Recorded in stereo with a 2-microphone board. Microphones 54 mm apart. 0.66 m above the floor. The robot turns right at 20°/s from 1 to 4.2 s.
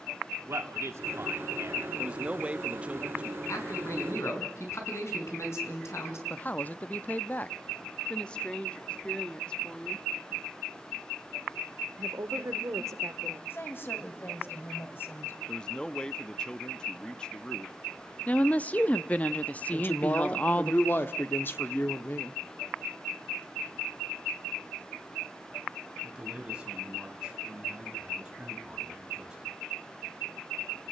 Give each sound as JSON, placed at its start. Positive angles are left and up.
{"t": 0.5, "sound": "a man speaking", "side_deg": -55, "distance_m": 1.9}
{"t": 2.0, "sound": "a man speaking", "side_deg": -20, "distance_m": 0.6}
{"t": 3.5, "sound": "a man speaking", "side_deg": 70, "distance_m": 5.5}
{"t": 6.3, "sound": "a man speaking", "side_deg": 30, "distance_m": 0.6}
{"t": 8.1, "sound": "a woman speaking", "side_deg": 20, "distance_m": 1.2}
{"t": 12.0, "sound": "a woman speaking", "side_deg": -70, "distance_m": 1.9}
{"t": 13.5, "sound": "a woman speaking", "side_deg": 40, "distance_m": 3.5}
{"t": 15.5, "sound": "a man speaking", "side_deg": 15, "distance_m": 0.7}
{"t": 18.3, "sound": "a woman speaking", "side_deg": 25, "distance_m": 0.7}
{"t": 19.7, "sound": "a woman speaking", "side_deg": 40, "distance_m": 1.2}
{"t": 26.0, "sound": "a man speaking", "side_deg": -15, "distance_m": 5.0}